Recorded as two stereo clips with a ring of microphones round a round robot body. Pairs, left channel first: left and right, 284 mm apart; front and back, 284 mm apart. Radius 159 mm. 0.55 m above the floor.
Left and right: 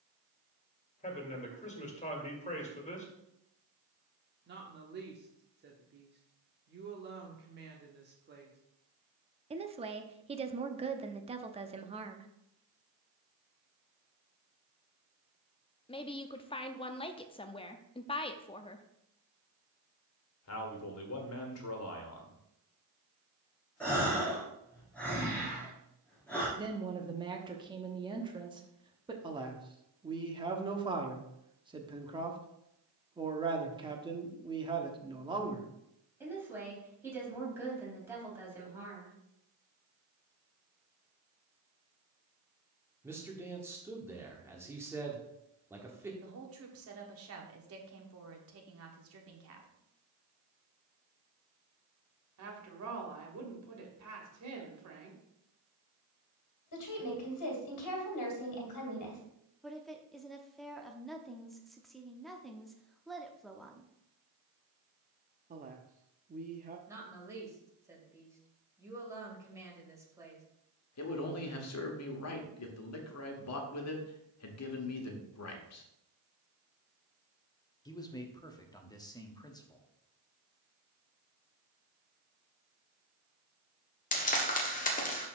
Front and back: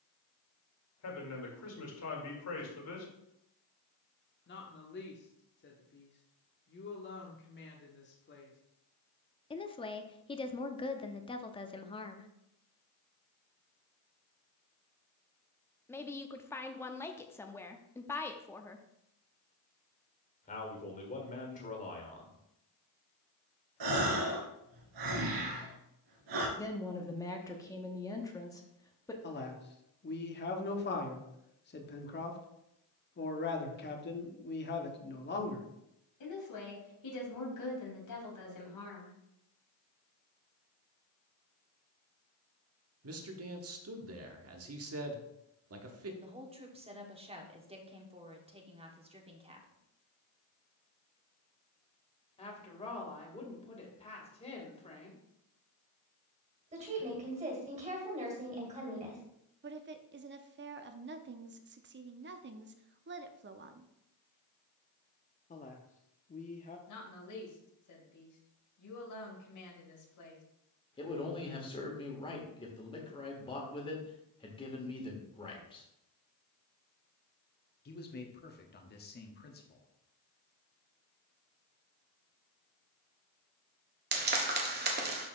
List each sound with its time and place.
1.0 s a man speaking: 30° left, 2 m
4.5 s a woman speaking: 45° right, 1.1 m
9.5 s a woman speaking: 50° right, 0.7 m
15.9 s a woman speaking: 65° left, 0.6 m
20.5 s a man speaking: 65° left, 1.7 m
23.8 s a gasp: 175° left, 2 m
26.6 s a woman speaking: 50° right, 1.0 m
29.2 s a man speaking: 25° right, 1.3 m
36.2 s a woman speaking: 10° right, 3.5 m
43.0 s a man speaking: 170° right, 1.3 m
46.2 s a woman speaking: 115° right, 1.5 m
52.4 s a woman speaking: 70° right, 2.5 m
56.7 s a woman speaking: 110° left, 2 m
59.6 s a woman speaking: straight behind, 0.7 m
65.5 s a man speaking: 45° right, 0.7 m
66.9 s a woman speaking: 10° right, 3 m
71.0 s a man speaking: 70° left, 1.4 m
77.8 s a man speaking: 20° left, 1.0 m
84.1 s frying: 140° left, 1.3 m